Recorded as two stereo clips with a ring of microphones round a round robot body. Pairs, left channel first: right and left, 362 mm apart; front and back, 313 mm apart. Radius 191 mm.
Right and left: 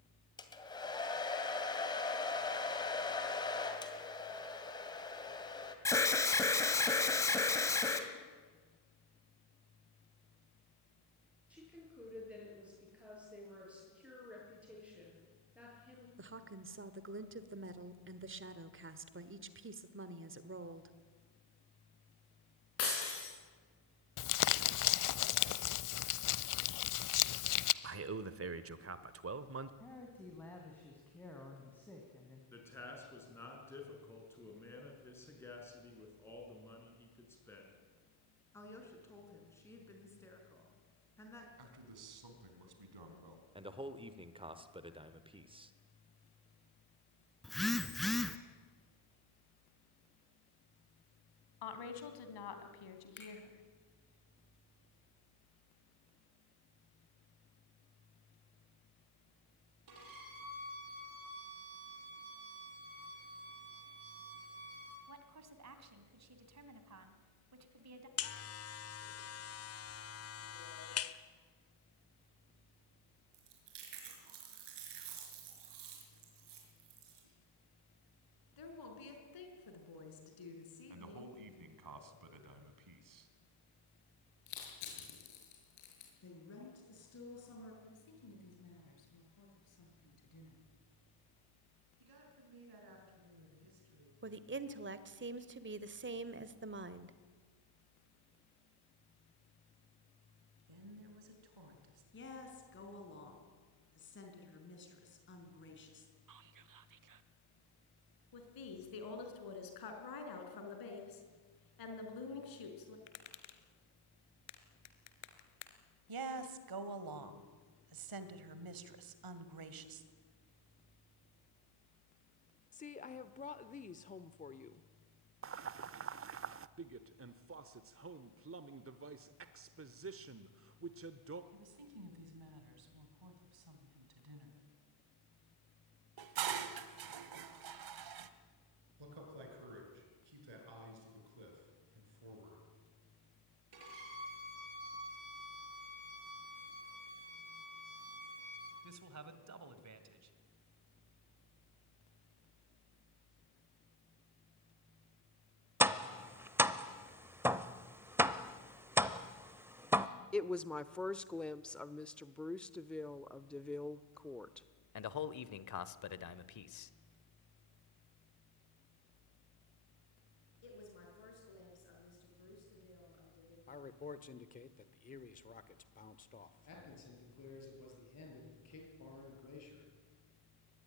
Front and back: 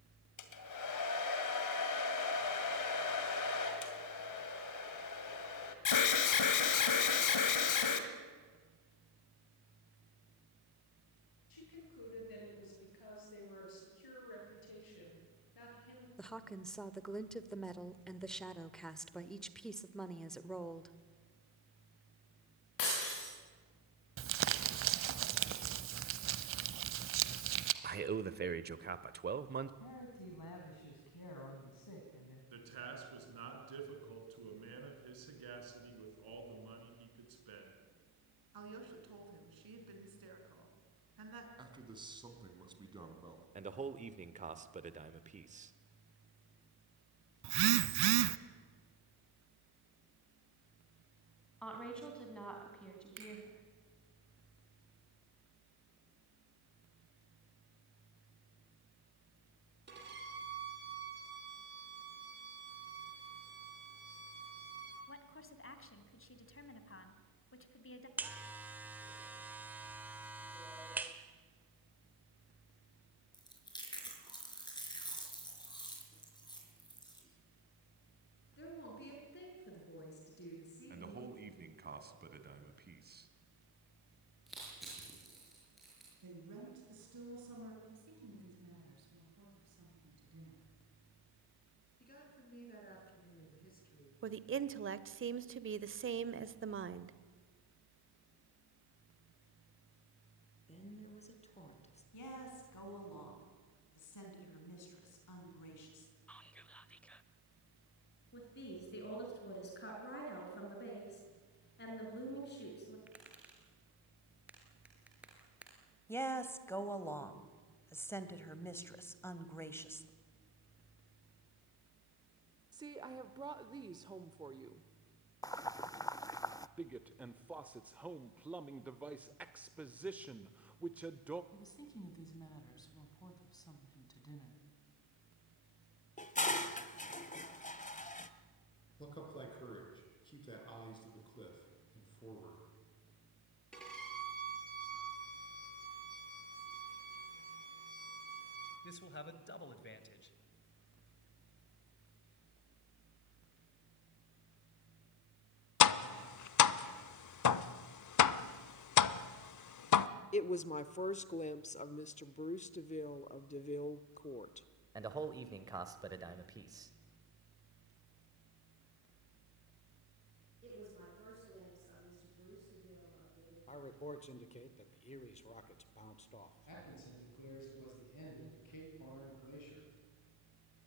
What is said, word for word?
The Hawkins saw the glint of the metal and the shadow cast by each piece of money as it rolled. I owe the fairy Jocapa twelve months. Charity lavishes care on the sick, and it... The task was not difficult to a man of his sagacity with all the money he could spend. Alyosha told him she had been hysterical, and that after this something must be done about it. And a whole evening cost but a dime apiece. Aunt Rachel did not appear to hear. What course of action could she determine upon, which could be adapted? There won't be a thing for the boys to do this evening. And the whole evening costs but a dime apiece. They rent the still summer. I was thinking of these matters will hold something to dinner. He got it from me that afternoon in history. For the intellect seems to be the same as the mind. Then there was a torrent of... Yes, go along, assented her mistress ungraciously. With these, the oldest wood is cut right out from the base, and the blooming shoots... Yes, go along, assented her mistress ungraciously. See, I have brought these home for you. Spigot and Faucet's home plumbing device exposition, which adorn... I was thinking of these matters will report of something to dinner. Look up thy courage, keep thy eyes to the cliff, and forward. This will have a double advantage. It was my first glimpse of Mister Bruce DeVille of DeVille Court. And a whole evening cost but a dime apiece. It was my first glimpse of Mister Bruce DeVille of DeVille. Our reports indicate that the Erie's rockets bounced off. Atkinson declares it was the end of the Cape Barnard Glacier.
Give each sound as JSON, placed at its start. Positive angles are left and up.
{"t": 0.4, "sound": "a hair dryer", "azimuth_deg": -15, "distance_m": 2.5}
{"t": 5.8, "sound": "an alarm", "azimuth_deg": -10, "distance_m": 1.9}
{"t": 11.5, "sound": "a woman speaking", "azimuth_deg": 5, "distance_m": 9.5}
{"t": 16.2, "sound": "a woman speaking", "azimuth_deg": 85, "distance_m": 1.5}
{"t": 22.8, "sound": "breaking glass", "azimuth_deg": -40, "distance_m": 9.0}
{"t": 24.2, "sound": "crumpling", "azimuth_deg": -130, "distance_m": 0.8}
{"t": 27.8, "sound": "a man speaking", "azimuth_deg": 130, "distance_m": 1.2}
{"t": 29.8, "sound": "a man speaking", "azimuth_deg": -5, "distance_m": 3.0}
{"t": 32.5, "sound": "a man speaking", "azimuth_deg": -175, "distance_m": 6.0}
{"t": 38.5, "sound": "a woman speaking", "azimuth_deg": -175, "distance_m": 5.5}
{"t": 41.6, "sound": "a man speaking", "azimuth_deg": 105, "distance_m": 4.0}
{"t": 43.5, "sound": "a man speaking", "azimuth_deg": 145, "distance_m": 1.3}
{"t": 47.4, "sound": "a phone buzzing", "azimuth_deg": 180, "distance_m": 0.7}
{"t": 51.6, "sound": "a woman speaking", "azimuth_deg": -85, "distance_m": 3.5}
{"t": 53.2, "sound": "a finger snap", "azimuth_deg": -150, "distance_m": 5.0}
{"t": 59.9, "sound": "a violin", "azimuth_deg": 125, "distance_m": 6.0}
{"t": 65.1, "sound": "a woman speaking", "azimuth_deg": 45, "distance_m": 2.5}
{"t": 68.2, "sound": "a buzzer", "azimuth_deg": -95, "distance_m": 1.4}
{"t": 73.3, "sound": "chewing", "azimuth_deg": 75, "distance_m": 5.5}
{"t": 78.6, "sound": "a woman speaking", "azimuth_deg": -60, "distance_m": 5.0}
{"t": 80.9, "sound": "a man speaking", "azimuth_deg": 120, "distance_m": 3.0}
{"t": 84.5, "sound": "crushing", "azimuth_deg": -90, "distance_m": 7.0}
{"t": 86.2, "sound": "a woman speaking", "azimuth_deg": -140, "distance_m": 5.5}
{"t": 87.8, "sound": "a woman speaking", "azimuth_deg": -130, "distance_m": 7.0}
{"t": 92.0, "sound": "a woman speaking", "azimuth_deg": 60, "distance_m": 6.0}
{"t": 94.2, "sound": "a woman speaking", "azimuth_deg": 140, "distance_m": 1.3}
{"t": 100.7, "sound": "a woman speaking", "azimuth_deg": 70, "distance_m": 5.0}
{"t": 102.1, "sound": "a woman speaking", "azimuth_deg": -30, "distance_m": 5.0}
{"t": 106.3, "sound": "whispering", "azimuth_deg": 85, "distance_m": 1.3}
{"t": 108.3, "sound": "a woman speaking", "azimuth_deg": -60, "distance_m": 5.0}
{"t": 113.1, "sound": "tapping", "azimuth_deg": -95, "distance_m": 2.0}
{"t": 116.1, "sound": "a woman speaking", "azimuth_deg": 80, "distance_m": 2.0}
{"t": 122.7, "sound": "a woman speaking", "azimuth_deg": -120, "distance_m": 1.0}
{"t": 125.4, "sound": "boiling", "azimuth_deg": 75, "distance_m": 0.7}
{"t": 126.8, "sound": "a man speaking", "azimuth_deg": 95, "distance_m": 1.0}
{"t": 131.5, "sound": "a woman speaking", "azimuth_deg": 80, "distance_m": 3.5}
{"t": 136.2, "sound": "dishes clattering", "azimuth_deg": 65, "distance_m": 1.4}
{"t": 139.0, "sound": "a man speaking", "azimuth_deg": 75, "distance_m": 7.0}
{"t": 143.7, "sound": "a violin", "azimuth_deg": 90, "distance_m": 6.5}
{"t": 148.8, "sound": "a man speaking", "azimuth_deg": 50, "distance_m": 2.0}
{"t": 155.8, "sound": "tapping", "azimuth_deg": 5, "distance_m": 0.7}
{"t": 160.3, "sound": "a woman speaking", "azimuth_deg": -10, "distance_m": 0.9}
{"t": 164.9, "sound": "a man speaking", "azimuth_deg": -105, "distance_m": 1.2}
{"t": 170.6, "sound": "a woman speaking", "azimuth_deg": -105, "distance_m": 5.5}
{"t": 173.7, "sound": "a man speaking", "azimuth_deg": -45, "distance_m": 1.3}
{"t": 176.7, "sound": "a man speaking", "azimuth_deg": -45, "distance_m": 7.5}